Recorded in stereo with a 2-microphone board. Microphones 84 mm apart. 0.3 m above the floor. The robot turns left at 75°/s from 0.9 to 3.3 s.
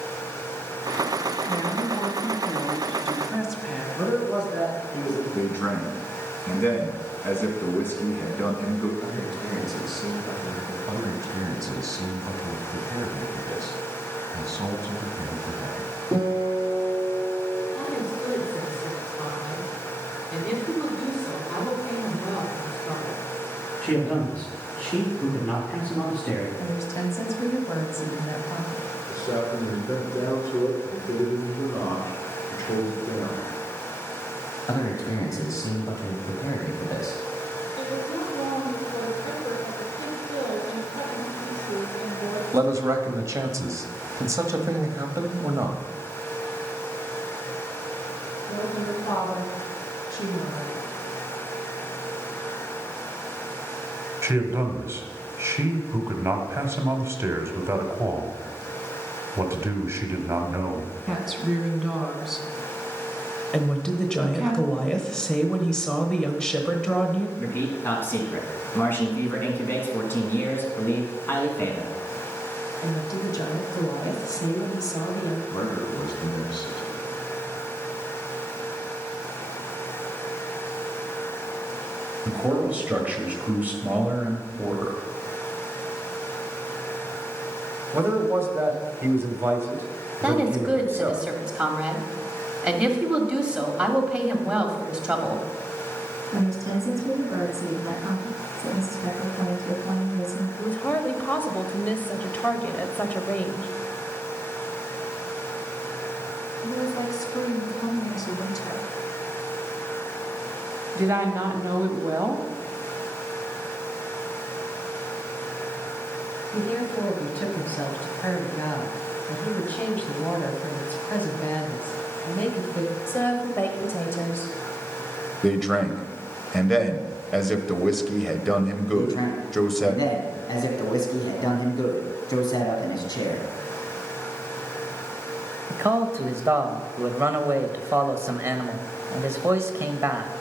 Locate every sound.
1.5 s a woman speaking: 130° left, 1.5 m; by 3.9 s 10° right, 1.5 m
4.0 s a man speaking: 10° left (ahead or behind), 4 m
5.3 s a man speaking: 25° left (ahead or behind), 2 m
9.0 s a man speaking: centre (ahead or behind), 5 m
10.9 s a man speaking: 45° right (ahead or behind), 2 m
16.1 s a guitar: 20° right (ahead or behind), 4.5 m
17.8 s a woman speaking: 15° left (ahead or behind), 3 m
23.8 s a man speaking: 15° left (ahead or behind), 2.5 m
26.6 s a woman speaking: 35° left (ahead or behind), 2.0 m
29.1 s a man speaking: 40° left (ahead or behind), 4.5 m
34.7 s a man speaking: 45° left (ahead or behind), 1.4 m
37.8 s a woman speaking: 75° left (ahead or behind), 4.5 m
42.5 s a man speaking: 40° right (ahead or behind), 1.1 m
48.5 s a woman speaking: 60° left (ahead or behind), 2.5 m
54.2 s a man speaking: 35° right (ahead or behind), 1.4 m
61.1 s a woman speaking: 5° right (ahead or behind), 2 m
63.5 s a woman speaking: 10° left (ahead or behind), 1.0 m
67.4 s a man speaking: 25° left (ahead or behind), 2.5 m
72.8 s a woman speaking: 50° left (ahead or behind), 1.9 m
75.5 s a man speaking: 60° left (ahead or behind), 2.5 m
82.2 s a man speaking: 20° right (ahead or behind), 1.6 m
87.9 s a man speaking: 30° right (ahead or behind), 1.5 m
90.2 s a woman speaking: 15° right (ahead or behind), 1.6 m
96.3 s a woman speaking: 35° right (ahead or behind), 4 m
100.6 s a woman speaking: 20° left (ahead or behind), 0.9 m
106.6 s a woman speaking: 50° left (ahead or behind), 2 m
111.0 s a woman speaking: 35° right (ahead or behind), 1.3 m
116.5 s a woman speaking: 20° left (ahead or behind), 2 m
123.1 s a woman speaking: 25° left (ahead or behind), 1.1 m
125.4 s a man speaking: 5° left (ahead or behind), 0.9 m
128.9 s a man speaking: 60° left (ahead or behind), 2 m
135.7 s a man speaking: 30° right (ahead or behind), 1.0 m